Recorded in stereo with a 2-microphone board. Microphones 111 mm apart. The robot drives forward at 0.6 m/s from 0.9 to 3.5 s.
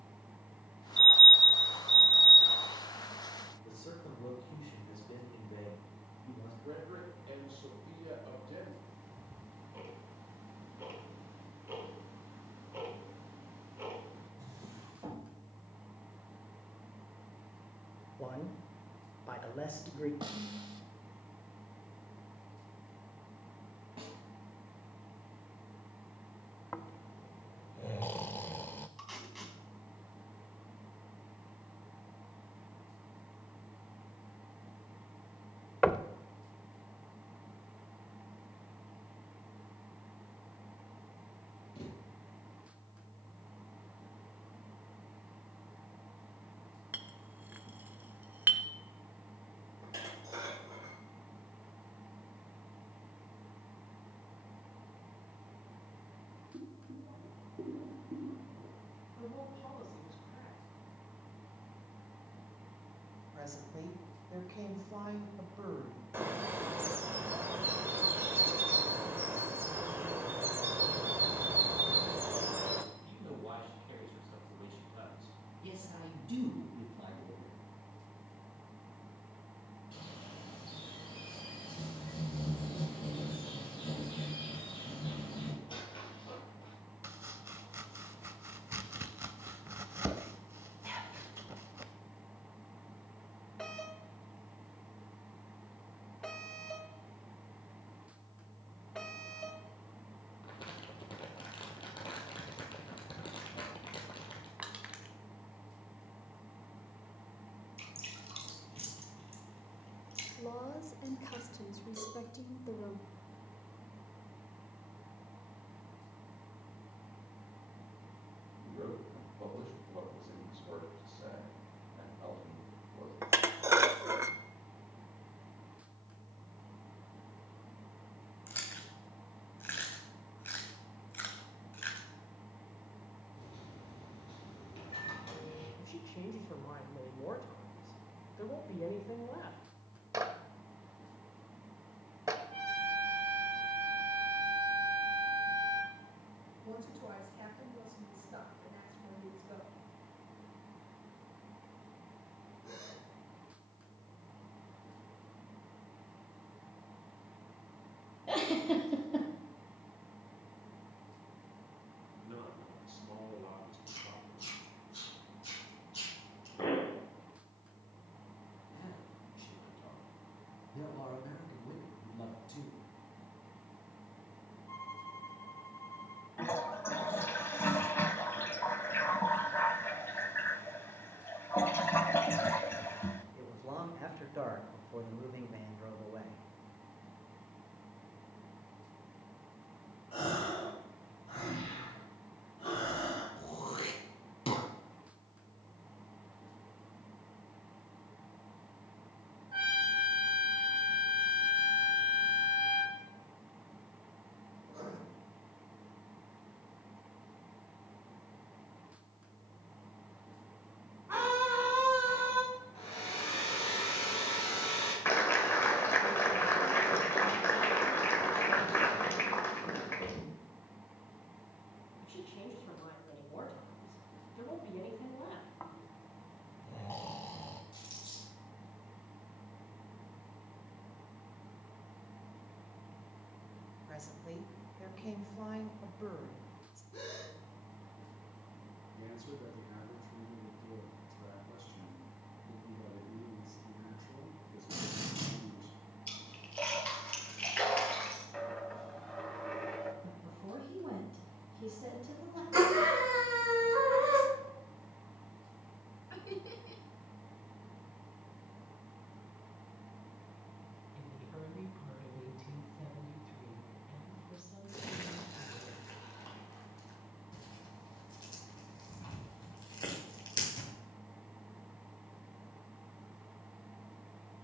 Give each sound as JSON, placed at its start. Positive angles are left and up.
{"t": 1.0, "sound": "a fire alarm", "side_deg": 5, "distance_m": 2.5}
{"t": 3.6, "sound": "a man speaking", "side_deg": 65, "distance_m": 6.0}
{"t": 6.6, "sound": "a man speaking", "side_deg": -65, "distance_m": 5.5}
{"t": 8.8, "sound": "ticking", "side_deg": -25, "distance_m": 2.0}
{"t": 14.4, "sound": "a drawer", "side_deg": -40, "distance_m": 5.0}
{"t": 18.2, "sound": "a man speaking", "side_deg": 15, "distance_m": 1.1}
{"t": 20.2, "sound": "a snare drum", "side_deg": -50, "distance_m": 1.0}
{"t": 24.0, "sound": "a snare drum", "side_deg": -65, "distance_m": 2.5}
{"t": 26.7, "sound": "snoring", "side_deg": 20, "distance_m": 0.5}
{"t": 29.0, "sound": "tape being pulled", "side_deg": 0, "distance_m": 3.0}
{"t": 35.8, "sound": "knocking", "side_deg": 10, "distance_m": 0.5}
{"t": 41.8, "sound": "a thud", "side_deg": 65, "distance_m": 6.0}
{"t": 46.9, "sound": "a clink", "side_deg": -20, "distance_m": 0.6}
{"t": 49.8, "sound": "dishes clattering", "side_deg": -40, "distance_m": 5.0}
{"t": 56.5, "sound": "boiling", "side_deg": -70, "distance_m": 5.0}
{"t": 59.2, "sound": "a woman speaking", "side_deg": 40, "distance_m": 3.0}
{"t": 63.4, "sound": "a woman speaking", "side_deg": -35, "distance_m": 1.9}
{"t": 66.1, "sound": "a bird", "side_deg": -20, "distance_m": 0.8}
{"t": 72.9, "sound": "a man speaking", "side_deg": -60, "distance_m": 5.5}
{"t": 75.6, "sound": "a man speaking", "side_deg": -75, "distance_m": 6.0}
{"t": 79.9, "sound": "a bird", "side_deg": 55, "distance_m": 5.0}
{"t": 85.6, "sound": "a squeak", "side_deg": 55, "distance_m": 1.9}
{"t": 87.0, "sound": "chopping", "side_deg": -25, "distance_m": 0.6}
{"t": 90.8, "sound": "whispering", "side_deg": -15, "distance_m": 2.0}
{"t": 93.6, "sound": "a doorbell", "side_deg": 5, "distance_m": 1.3}
{"t": 100.4, "sound": "crumpling", "side_deg": 50, "distance_m": 2.0}
{"t": 104.6, "sound": "crushing", "side_deg": -10, "distance_m": 1.2}
{"t": 107.8, "sound": "dripping", "side_deg": -70, "distance_m": 1.8}
{"t": 110.4, "sound": "a woman speaking", "side_deg": 30, "distance_m": 0.9}
{"t": 112.0, "sound": "a cowbell", "side_deg": -40, "distance_m": 3.0}
{"t": 118.6, "sound": "a man speaking", "side_deg": -60, "distance_m": 4.5}
{"t": 123.2, "sound": "dishes clattering", "side_deg": -25, "distance_m": 0.5}
{"t": 128.5, "sound": "chewing", "side_deg": 20, "distance_m": 1.6}
{"t": 133.4, "sound": "a microwave", "side_deg": 65, "distance_m": 4.0}
{"t": 135.8, "sound": "a woman speaking", "side_deg": 35, "distance_m": 1.2}
{"t": 140.1, "sound": "a clap", "side_deg": -30, "distance_m": 0.9}
{"t": 142.5, "sound": "a trumpet", "side_deg": -85, "distance_m": 5.0}
{"t": 146.6, "sound": "a woman speaking", "side_deg": -55, "distance_m": 2.0}
{"t": 152.6, "sound": "a gasp", "side_deg": 35, "distance_m": 2.5}
{"t": 158.3, "sound": "a giggle", "side_deg": 5, "distance_m": 3.0}
{"t": 162.2, "sound": "a man speaking", "side_deg": -65, "distance_m": 3.0}
{"t": 163.9, "sound": "chewing", "side_deg": 80, "distance_m": 7.0}
{"t": 166.6, "sound": "a pop", "side_deg": 50, "distance_m": 5.0}
{"t": 168.7, "sound": "a man speaking", "side_deg": 50, "distance_m": 3.0}
{"t": 174.7, "sound": "a violin", "side_deg": 30, "distance_m": 1.1}
{"t": 176.4, "sound": "a toilet flushing", "side_deg": 20, "distance_m": 0.5}
{"t": 183.3, "sound": "a man speaking", "side_deg": -30, "distance_m": 1.4}
{"t": 190.1, "sound": "a gasp", "side_deg": 65, "distance_m": 4.0}
{"t": 193.4, "sound": "throat clearing", "side_deg": 65, "distance_m": 1.5}
{"t": 199.5, "sound": "a trumpet", "side_deg": -55, "distance_m": 1.9}
{"t": 204.6, "sound": "writing", "side_deg": -70, "distance_m": 6.0}
{"t": 211.1, "sound": "a scream", "side_deg": -25, "distance_m": 3.5}
{"t": 212.8, "sound": "a hair dryer", "side_deg": 80, "distance_m": 3.0}
{"t": 215.1, "sound": "a clap", "side_deg": 25, "distance_m": 1.5}
{"t": 222.0, "sound": "a woman speaking", "side_deg": 70, "distance_m": 3.0}
{"t": 225.6, "sound": "snoring", "side_deg": 25, "distance_m": 1.1}
{"t": 227.7, "sound": "crumpling", "side_deg": 55, "distance_m": 7.0}
{"t": 233.9, "sound": "a woman speaking", "side_deg": 0, "distance_m": 1.6}
{"t": 236.9, "sound": "a gasp", "side_deg": 75, "distance_m": 4.5}
{"t": 238.9, "sound": "a man speaking", "side_deg": -60, "distance_m": 6.0}
{"t": 244.7, "sound": "a drill", "side_deg": -65, "distance_m": 6.5}
{"t": 246.1, "sound": "a splash", "side_deg": 15, "distance_m": 2.0}
{"t": 248.3, "sound": "a dropped coin", "side_deg": 5, "distance_m": 1.2}
{"t": 250.0, "sound": "a woman speaking", "side_deg": -70, "distance_m": 6.5}
{"t": 252.5, "sound": "a scream", "side_deg": -40, "distance_m": 5.0}
{"t": 256.1, "sound": "laughter", "side_deg": 30, "distance_m": 1.7}
{"t": 260.9, "sound": "a woman speaking", "side_deg": -10, "distance_m": 3.5}
{"t": 264.7, "sound": "crumpling", "side_deg": 30, "distance_m": 2.5}
{"t": 267.3, "sound": "tearing paper", "side_deg": 45, "distance_m": 2.5}